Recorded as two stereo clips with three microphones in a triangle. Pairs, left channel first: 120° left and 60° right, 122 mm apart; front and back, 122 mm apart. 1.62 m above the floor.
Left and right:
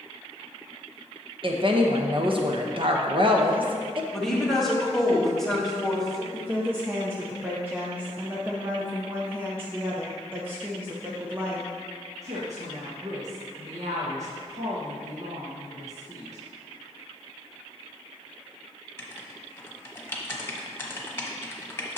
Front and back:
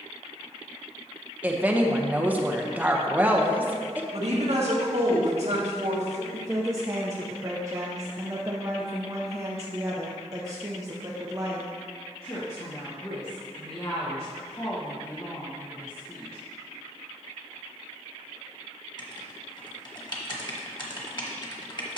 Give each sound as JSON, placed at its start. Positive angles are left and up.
{"t": 1.4, "sound": "a woman speaking", "azimuth_deg": -100, "distance_m": 0.9}
{"t": 4.1, "sound": "a woman speaking", "azimuth_deg": -150, "distance_m": 1.7}
{"t": 6.3, "sound": "a woman speaking", "azimuth_deg": -125, "distance_m": 0.7}
{"t": 12.2, "sound": "a woman speaking", "azimuth_deg": -65, "distance_m": 1.5}
{"t": 19.0, "sound": "writing", "azimuth_deg": 50, "distance_m": 1.1}